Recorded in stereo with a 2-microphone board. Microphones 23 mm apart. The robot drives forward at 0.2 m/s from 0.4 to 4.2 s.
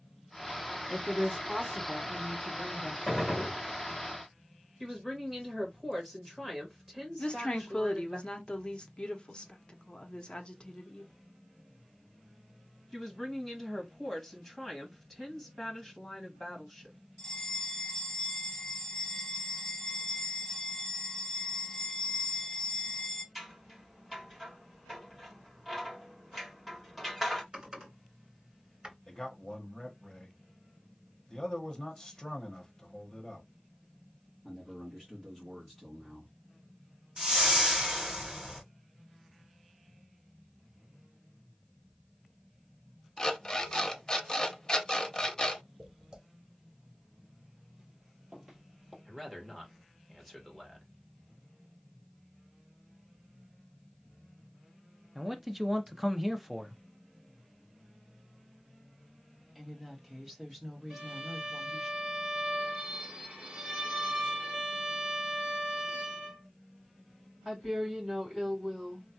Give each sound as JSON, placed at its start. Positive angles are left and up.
{"t": 0.9, "sound": "a woman speaking", "side_deg": 0, "distance_m": 0.6}
{"t": 3.1, "sound": "a gunshot", "side_deg": 0, "distance_m": 1.3}
{"t": 4.8, "sound": "a woman speaking", "side_deg": -5, "distance_m": 1.7}
{"t": 7.2, "sound": "a woman speaking", "side_deg": 45, "distance_m": 0.7}
{"t": 12.9, "sound": "a woman speaking", "side_deg": 0, "distance_m": 1.7}
{"t": 17.2, "sound": "a bell", "side_deg": 30, "distance_m": 0.6}
{"t": 23.4, "sound": "scissors", "side_deg": -5, "distance_m": 1.7}
{"t": 27.5, "sound": "typing on a keyboard", "side_deg": -40, "distance_m": 2.0}
{"t": 29.1, "sound": "a man speaking", "side_deg": 20, "distance_m": 1.2}
{"t": 34.4, "sound": "a man speaking", "side_deg": -15, "distance_m": 1.3}
{"t": 37.2, "sound": "a whoosh", "side_deg": -30, "distance_m": 2.0}
{"t": 43.2, "sound": "an alarm clock", "side_deg": 30, "distance_m": 0.7}
{"t": 45.8, "sound": "footsteps", "side_deg": -40, "distance_m": 1.4}
{"t": 49.0, "sound": "a man speaking", "side_deg": 0, "distance_m": 1.3}
{"t": 55.1, "sound": "a man speaking", "side_deg": -10, "distance_m": 0.5}
{"t": 59.5, "sound": "a woman speaking", "side_deg": -10, "distance_m": 1.2}
{"t": 60.9, "sound": "a violin", "side_deg": -60, "distance_m": 1.6}
{"t": 67.5, "sound": "a woman speaking", "side_deg": -10, "distance_m": 2.5}